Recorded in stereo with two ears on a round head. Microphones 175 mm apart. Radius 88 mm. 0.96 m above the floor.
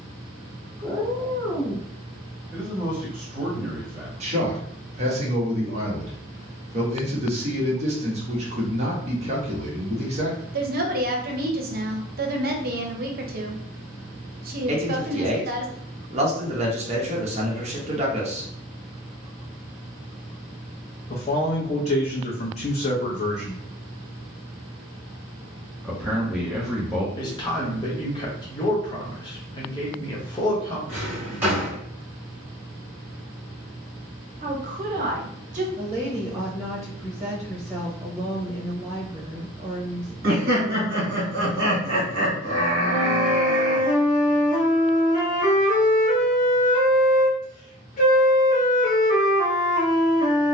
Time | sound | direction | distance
0.8 | a cat meowing | 15° right (ahead or behind) | 1.7 m
2.5 | a man speaking | 10° right (ahead or behind) | 1.9 m
4.2 | a man speaking | 35° right (ahead or behind) | 1.0 m
10.5 | a woman speaking | 50° right (ahead or behind) | 0.7 m
14.7 | a man speaking | 30° right (ahead or behind) | 1.0 m
21.1 | a man speaking | 35° left (ahead or behind) | 0.7 m
25.8 | a man speaking | 5° right (ahead or behind) | 0.7 m
27.1 | a man speaking | 20° left (ahead or behind) | 1.0 m
30.9 | a drawer | 10° right (ahead or behind) | 1.8 m
34.4 | a woman speaking | 40° right (ahead or behind) | 0.8 m
35.8 | a woman speaking | 15° right (ahead or behind) | 0.8 m
40.2 | laughter | 45° right (ahead or behind) | 1.6 m
42.9 | a flute | 40° left (ahead or behind) | 1.0 m